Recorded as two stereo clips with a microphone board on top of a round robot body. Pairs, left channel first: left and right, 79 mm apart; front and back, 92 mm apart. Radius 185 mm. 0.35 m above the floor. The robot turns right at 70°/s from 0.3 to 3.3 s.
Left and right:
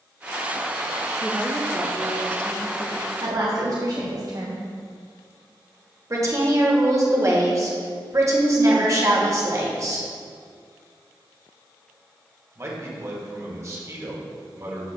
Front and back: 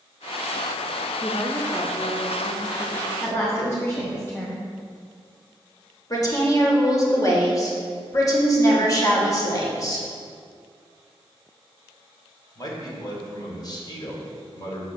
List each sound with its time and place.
1.2 s a woman speaking: 50° right, 1.0 m; by 3.1 s 85° left, 1.0 m
3.2 s a woman speaking: 65° right, 1.4 m; by 4.6 s 60° right, 1.4 m
6.1 s a woman speaking: 50° right, 2 m
12.6 s a man speaking: 40° right, 2 m